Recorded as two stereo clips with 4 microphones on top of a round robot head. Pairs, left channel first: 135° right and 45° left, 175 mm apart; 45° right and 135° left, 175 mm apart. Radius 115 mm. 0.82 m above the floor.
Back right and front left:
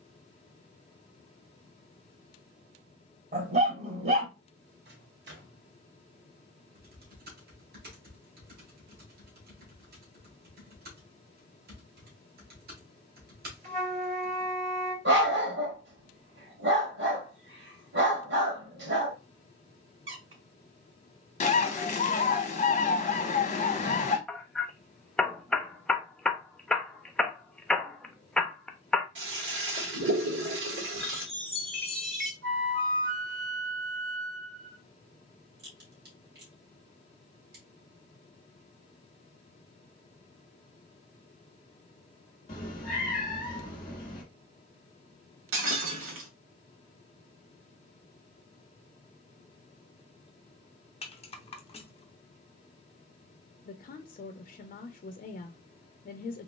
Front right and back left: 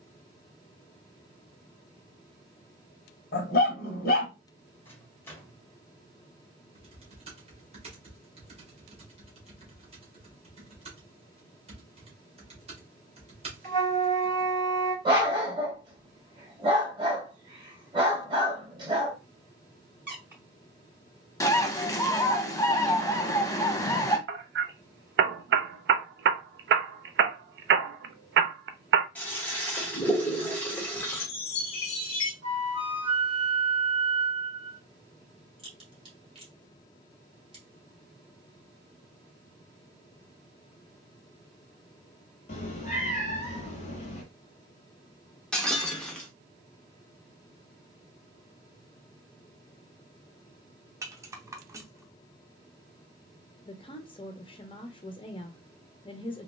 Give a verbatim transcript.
The consort of Shamash was Ea, and his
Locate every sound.
3.3 s a dog barking: 5° right, 1.1 m
4.8 s a microwave: 35° left, 1.4 m
6.8 s typing on a keyboard: 80° left, 1.5 m
13.6 s a flute: 90° left, 2 m
15.1 s a dog barking: 70° left, 1.9 m
20.1 s a squeak: 55° left, 2.5 m
21.4 s a bird: 110° right, 0.9 m
24.3 s hammering: 135° left, 0.6 m
29.1 s a toilet flushing: 40° left, 1.3 m
31.0 s a chime: 50° right, 0.8 m
32.4 s a flute: 75° left, 2 m
35.6 s a crack: 75° left, 2 m
42.5 s a cat meowing: 85° right, 0.9 m
45.5 s breaking glass: 40° left, 0.9 m
51.0 s a rattle: 160° right, 0.8 m
53.6 s a woman speaking: 100° right, 0.6 m